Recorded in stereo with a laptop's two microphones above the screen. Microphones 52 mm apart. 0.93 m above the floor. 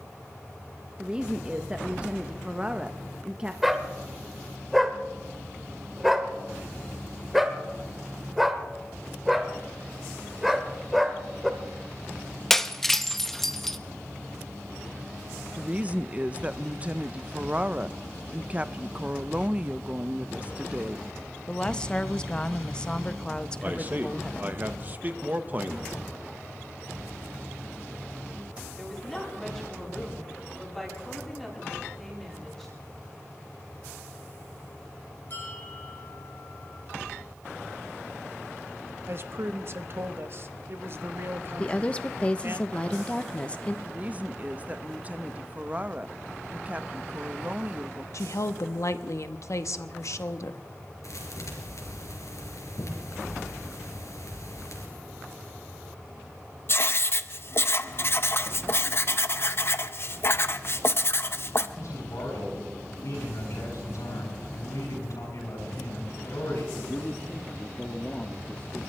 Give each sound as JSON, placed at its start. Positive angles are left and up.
{"t": 1.0, "sound": "a woman speaking", "side_deg": -20, "distance_m": 0.6}
{"t": 3.6, "sound": "a dog barking", "side_deg": 0, "distance_m": 1.1}
{"t": 12.5, "sound": "breaking glass", "side_deg": 5, "distance_m": 0.5}
{"t": 15.6, "sound": "a woman speaking", "side_deg": -25, "distance_m": 0.5}
{"t": 21.5, "sound": "a woman speaking", "side_deg": 15, "distance_m": 0.7}
{"t": 23.6, "sound": "a man speaking", "side_deg": -35, "distance_m": 1.1}
{"t": 28.8, "sound": "a woman speaking", "side_deg": 5, "distance_m": 6.5}
{"t": 35.3, "sound": "a bell", "side_deg": 45, "distance_m": 9.0}
{"t": 39.1, "sound": "a man speaking", "side_deg": -50, "distance_m": 1.0}
{"t": 41.6, "sound": "a woman speaking", "side_deg": 20, "distance_m": 0.8}
{"t": 43.9, "sound": "a woman speaking", "side_deg": -30, "distance_m": 0.8}
{"t": 48.1, "sound": "a woman speaking", "side_deg": 65, "distance_m": 1.0}
{"t": 51.0, "sound": "a thud", "side_deg": 70, "distance_m": 4.5}
{"t": 56.7, "sound": "writing", "side_deg": 50, "distance_m": 0.6}
{"t": 61.8, "sound": "a man speaking", "side_deg": 70, "distance_m": 8.5}
{"t": 66.7, "sound": "a man speaking", "side_deg": 25, "distance_m": 1.9}